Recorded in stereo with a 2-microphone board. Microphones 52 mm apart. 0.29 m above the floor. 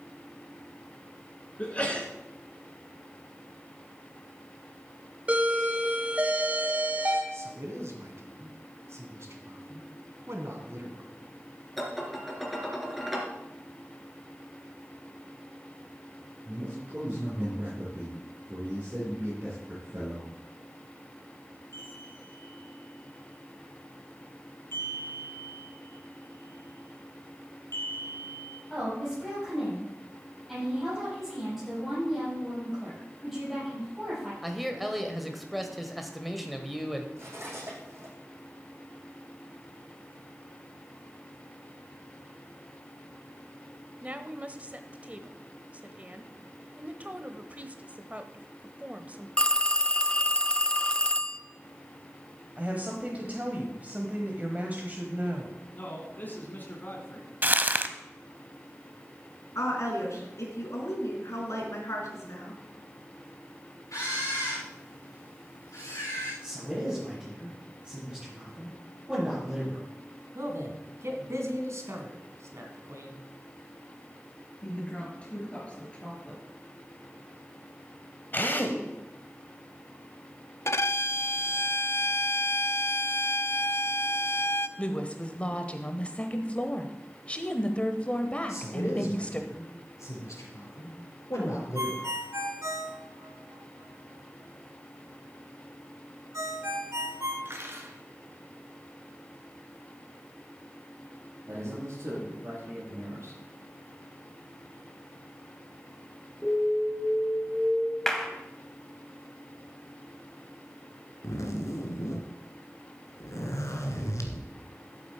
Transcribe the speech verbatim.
it is, my dear, said Mister Possum, when not literally. You must close nothing rapidly, for he is said to be a desperate fellow. Oh, Miss Brill, come in. And he held out his hand to the one young woman clerk, who drew back in horrified. I hear Elliot has expressed his estimation of you and... Now we must set the table, said Anne, in the tone of a priestess about to perform some... I have something to tell you, something that your master should know. No, this is Mister Godfrey. Ah, Elliot, if you only knew how light my heart is now. So it is, my dear, said Mister Possum, when not literal. Well then, get busy and discover, snapped the Queen. He had drunk two cups of chocolate. Louis was lodging on the second floor. She and the third floor back, so and they used to... said Mister Possum. What about literally? That is understood by the appearance.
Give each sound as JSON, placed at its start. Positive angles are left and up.
{"t": 1.6, "sound": "a sneeze", "side_deg": 25, "distance_m": 3.0}
{"t": 5.3, "sound": "a doorbell", "side_deg": -25, "distance_m": 1.9}
{"t": 7.3, "sound": "a man speaking", "side_deg": -55, "distance_m": 2.5}
{"t": 11.8, "sound": "dishes clattering", "side_deg": 0, "distance_m": 2.5}
{"t": 16.4, "sound": "a man speaking", "side_deg": -30, "distance_m": 5.0}
{"t": 21.7, "sound": "a chime", "side_deg": 60, "distance_m": 4.0}
{"t": 28.7, "sound": "a woman speaking", "side_deg": -5, "distance_m": 7.5}
{"t": 34.4, "sound": "a man speaking", "side_deg": 0, "distance_m": 1.3}
{"t": 37.2, "sound": "cutlery clinking", "side_deg": -55, "distance_m": 7.5}
{"t": 44.0, "sound": "a woman speaking", "side_deg": -25, "distance_m": 0.9}
{"t": 49.4, "sound": "a phone ringing", "side_deg": 15, "distance_m": 0.5}
{"t": 52.6, "sound": "a woman speaking", "side_deg": -30, "distance_m": 1.5}
{"t": 55.7, "sound": "a man speaking", "side_deg": 40, "distance_m": 2.5}
{"t": 57.4, "sound": "crumpling", "side_deg": -35, "distance_m": 0.6}
{"t": 59.5, "sound": "a woman speaking", "side_deg": 65, "distance_m": 3.5}
{"t": 63.9, "sound": "a camera shutter", "side_deg": 85, "distance_m": 5.5}
{"t": 66.4, "sound": "a man speaking", "side_deg": -15, "distance_m": 7.5}
{"t": 70.3, "sound": "a man speaking", "side_deg": -60, "distance_m": 2.5}
{"t": 74.6, "sound": "a woman speaking", "side_deg": 25, "distance_m": 5.0}
{"t": 78.3, "sound": "a drill", "side_deg": 40, "distance_m": 1.3}
{"t": 80.7, "sound": "a violin", "side_deg": 60, "distance_m": 0.6}
{"t": 84.8, "sound": "a woman speaking", "side_deg": 25, "distance_m": 0.9}
{"t": 88.5, "sound": "a man speaking", "side_deg": 70, "distance_m": 5.0}
{"t": 91.8, "sound": "a ringtone", "side_deg": -70, "distance_m": 1.7}
{"t": 97.5, "sound": "cutlery clinking", "side_deg": -50, "distance_m": 2.0}
{"t": 101.5, "sound": "a man speaking", "side_deg": -55, "distance_m": 7.0}
{"t": 106.4, "sound": "an alarm", "side_deg": 0, "distance_m": 7.5}
{"t": 108.1, "sound": "a clap", "side_deg": 10, "distance_m": 1.3}
{"t": 111.2, "sound": "a zipper", "side_deg": 70, "distance_m": 1.6}